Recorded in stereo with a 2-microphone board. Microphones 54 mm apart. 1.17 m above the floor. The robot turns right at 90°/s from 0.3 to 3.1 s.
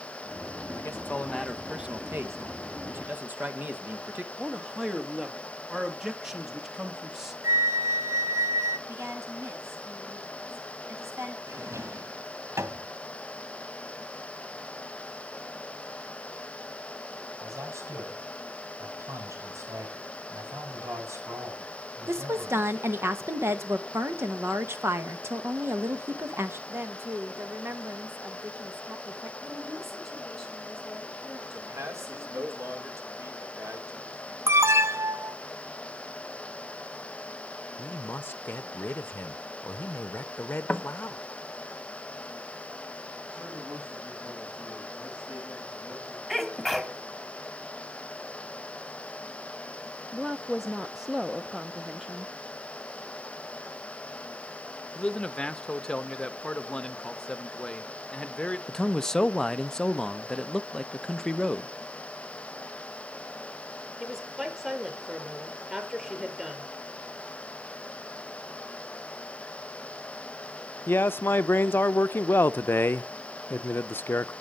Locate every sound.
0.7 s a man speaking: 105° left, 1.6 m; by 4.3 s 40° right, 1.6 m
4.4 s a man speaking: 10° right (ahead or behind), 2 m
7.4 s a flute: 80° right, 0.8 m
8.9 s a woman speaking: 60° right (ahead or behind), 9.5 m
11.5 s a drawer: 65° right (ahead or behind), 1.9 m
17.4 s a man speaking: 70° right (ahead or behind), 7.5 m
22.1 s a woman speaking: 55° right (ahead or behind), 1.6 m
26.7 s a woman speaking: 45° right (ahead or behind), 1.5 m
29.4 s a woman speaking: 5° left (ahead or behind), 7.5 m
31.5 s a man speaking: 60° right (ahead or behind), 3.5 m
34.5 s an alarm: 60° right (ahead or behind), 0.8 m
37.8 s a man speaking: 35° left (ahead or behind), 0.8 m
40.7 s knocking: 25° left (ahead or behind), 1.0 m
43.3 s a man speaking: 30° right (ahead or behind), 9 m
46.3 s a sneeze: 5° right (ahead or behind), 2 m
50.1 s a woman speaking: 5° right (ahead or behind), 0.6 m
55.0 s a man speaking: 15° left (ahead or behind), 0.9 m
58.7 s a man speaking: 10° left (ahead or behind), 0.6 m
64.0 s a woman speaking: 5° right (ahead or behind), 5 m
70.9 s a man speaking: 45° left (ahead or behind), 0.5 m